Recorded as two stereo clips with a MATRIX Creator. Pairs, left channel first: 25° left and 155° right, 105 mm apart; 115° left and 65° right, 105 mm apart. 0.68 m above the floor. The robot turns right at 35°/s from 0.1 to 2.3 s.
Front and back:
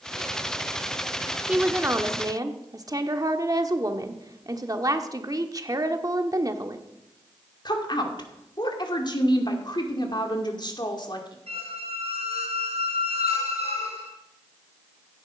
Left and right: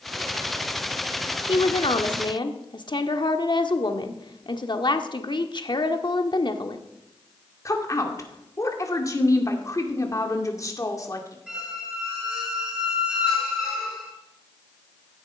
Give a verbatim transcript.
He was an honest man, as tender-hearted as a woman, and to the last degree charitable and benevolent. Come out! Whatever do you mean by creeping about under the stalls like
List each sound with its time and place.
1.5 s a woman speaking: 125° left, 1.3 m; by 6.8 s 150° left, 1.3 m
7.7 s a woman speaking: 60° left, 2 m
11.5 s a squeak: 145° right, 5 m